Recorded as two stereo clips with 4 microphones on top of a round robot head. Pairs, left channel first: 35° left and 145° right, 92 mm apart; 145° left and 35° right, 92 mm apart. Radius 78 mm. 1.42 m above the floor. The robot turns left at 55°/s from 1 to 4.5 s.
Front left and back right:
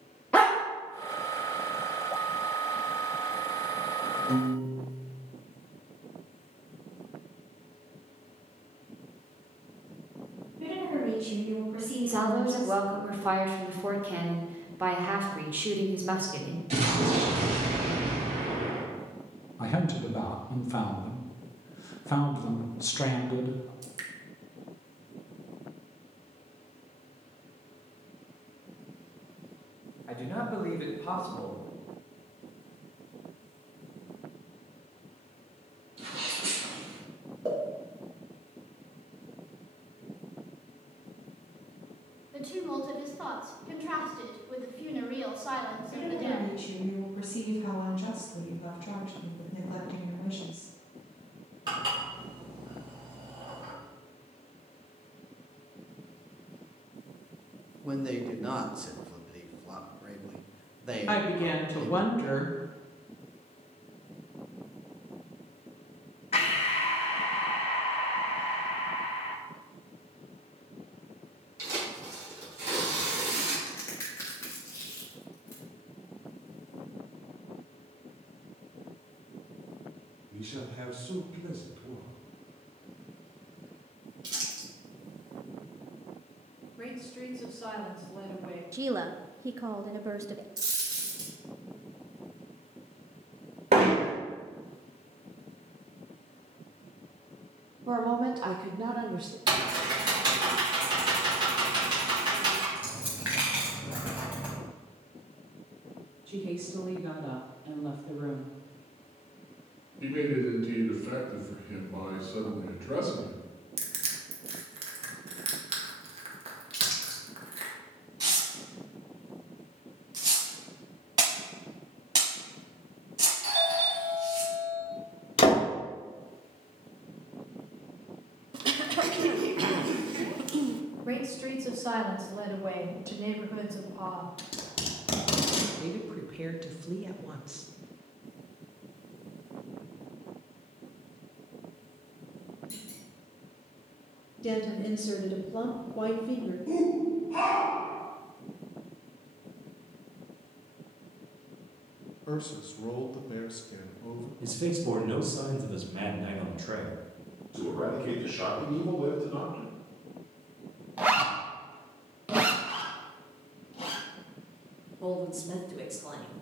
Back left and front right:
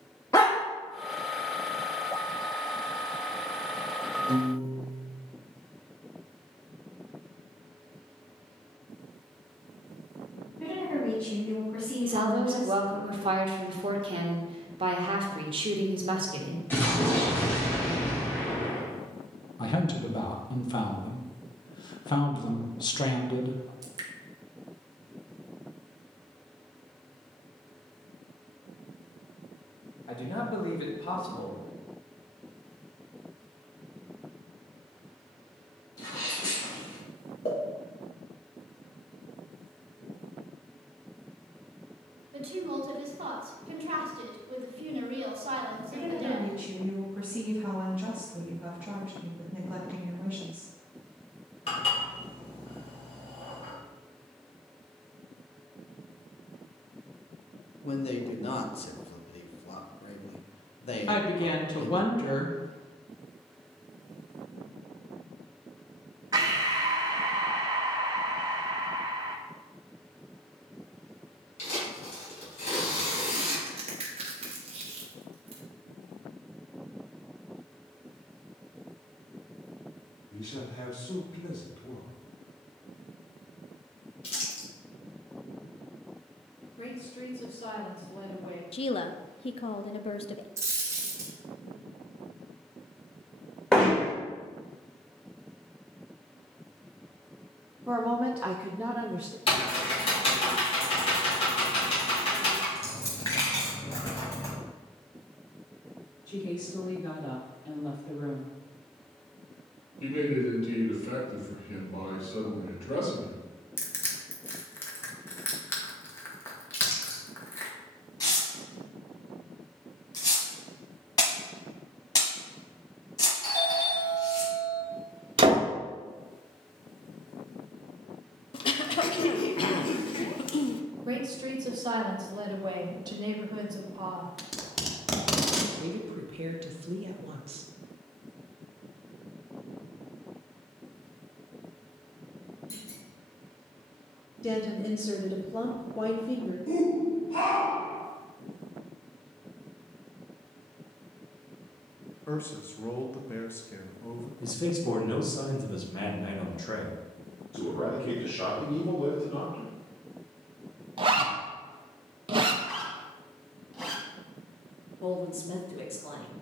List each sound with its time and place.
0.3 s a dog barking: 105° left, 0.8 m
4.3 s a piano: 85° right, 1.3 m; by 5.2 s 95° right, 1.3 m
10.6 s a woman speaking: 145° right, 3 m
12.1 s a woman speaking: 70° right, 1.5 m
16.7 s an explosion: 145° right, 1.3 m
19.6 s a man speaking: 95° left, 1.0 m
23.8 s dripping: 90° right, 0.8 m
30.1 s a man speaking: 110° left, 2 m
36.0 s a sneeze: 165° right, 4 m
37.5 s a pop: 165° left, 1.9 m
42.3 s a woman speaking: 65° right, 1.7 m
45.9 s a woman speaking: 45° left, 1.6 m
51.7 s dishes clattering: 170° left, 3.5 m
57.8 s a man speaking: 135° left, 1.1 m
61.1 s a woman speaking: 105° left, 1.7 m
66.3 s breathing: 20° left, 1.0 m
71.6 s tearing paper: 155° left, 4 m
73.7 s a crack: 20° right, 1.0 m
80.3 s a man speaking: 165° right, 3.5 m
84.2 s crumpling: 170° left, 4 m
86.8 s a woman speaking: 120° left, 2.5 m
88.7 s a woman speaking: 160° left, 0.7 m
90.6 s a dropped coin: 95° right, 1.6 m
93.7 s hammering: 135° right, 1.7 m
97.9 s a woman speaking: 110° right, 0.7 m
99.5 s typing on a keyboard: 170° left, 3.5 m
102.8 s a dropped coin: 160° left, 1.3 m
106.3 s a woman speaking: 165° right, 4 m
110.0 s a man speaking: 155° left, 4 m
113.8 s crushing: 150° right, 1.7 m
116.7 s crumpling: 120° left, 3 m
118.2 s tearing paper: 175° right, 1.4 m
123.4 s a doorbell: 170° right, 3 m
125.4 s a door slam: 5° left, 1.1 m
128.5 s throat clearing: straight behind, 0.6 m
131.1 s a woman speaking: 80° right, 1.6 m
134.4 s tape being pulled: 50° left, 1.3 m
135.8 s a woman speaking: 60° right, 0.9 m
142.7 s a clunk: 90° left, 2 m
144.4 s a woman speaking: 80° left, 2 m
146.7 s a shout: 110° left, 2.5 m
152.3 s a man speaking: 75° left, 1.0 m
154.4 s a man speaking: 165° right, 1.7 m
157.5 s a man speaking: 140° left, 3.5 m
161.0 s a zipper: 70° right, 1.0 m
162.6 s a zipper: 55° left, 2 m
165.0 s a woman speaking: 130° left, 2 m